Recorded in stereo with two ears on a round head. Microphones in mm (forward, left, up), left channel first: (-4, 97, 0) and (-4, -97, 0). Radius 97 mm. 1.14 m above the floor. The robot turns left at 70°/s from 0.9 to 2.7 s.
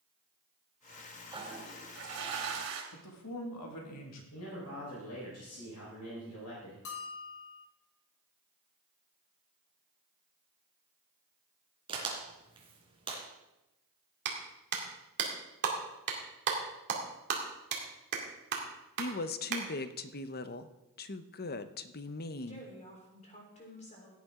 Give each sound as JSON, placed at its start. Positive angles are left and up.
{"t": 1.3, "sound": "a toilet flushing", "azimuth_deg": -20, "distance_m": 2.5}
{"t": 2.9, "sound": "a man speaking", "side_deg": 80, "distance_m": 1.9}
{"t": 4.3, "sound": "a man speaking", "side_deg": 75, "distance_m": 4.5}
{"t": 6.8, "sound": "a bell", "side_deg": 70, "distance_m": 2.5}
{"t": 11.9, "sound": "a crack", "side_deg": -25, "distance_m": 3.0}
{"t": 14.2, "sound": "a clap", "side_deg": -50, "distance_m": 2.5}
{"t": 19.0, "sound": "a woman speaking", "side_deg": 45, "distance_m": 0.7}
{"t": 22.5, "sound": "a woman speaking", "side_deg": 30, "distance_m": 3.5}